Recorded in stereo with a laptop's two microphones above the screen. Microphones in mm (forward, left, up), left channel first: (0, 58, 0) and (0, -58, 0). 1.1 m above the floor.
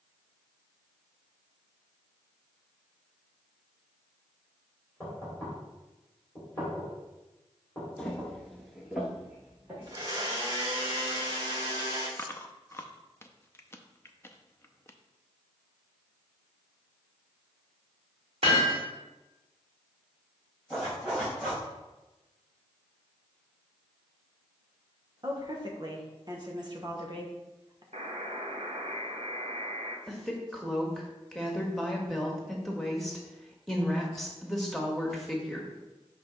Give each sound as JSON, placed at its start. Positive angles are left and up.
{"t": 5.0, "sound": "knocking", "side_deg": 15, "distance_m": 3.0}
{"t": 8.0, "sound": "footsteps", "side_deg": 10, "distance_m": 1.1}
{"t": 9.9, "sound": "a blender", "side_deg": -35, "distance_m": 1.1}
{"t": 12.2, "sound": "chewing", "side_deg": 20, "distance_m": 0.6}
{"t": 18.4, "sound": "hammering", "side_deg": -65, "distance_m": 2.5}
{"t": 20.7, "sound": "a zipper", "side_deg": -5, "distance_m": 2.5}
{"t": 25.2, "sound": "a woman speaking", "side_deg": -40, "distance_m": 0.9}
{"t": 27.9, "sound": "a buzzer", "side_deg": -65, "distance_m": 0.8}
{"t": 30.1, "sound": "a woman speaking", "side_deg": 0, "distance_m": 1.6}